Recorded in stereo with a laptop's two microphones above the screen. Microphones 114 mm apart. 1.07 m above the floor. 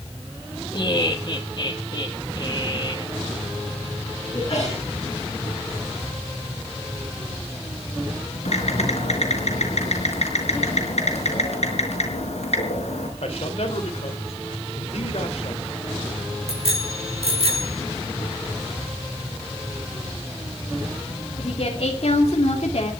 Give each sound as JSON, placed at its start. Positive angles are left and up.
{"t": 0.7, "sound": "laughter", "side_deg": 40, "distance_m": 1.8}
{"t": 4.3, "sound": "a sneeze", "side_deg": 35, "distance_m": 10.0}
{"t": 8.4, "sound": "typing on a keyboard", "side_deg": 70, "distance_m": 4.5}
{"t": 13.2, "sound": "a man speaking", "side_deg": 65, "distance_m": 3.5}
{"t": 16.5, "sound": "a bicycle bell", "side_deg": -65, "distance_m": 7.0}
{"t": 21.4, "sound": "a woman speaking", "side_deg": 60, "distance_m": 2.5}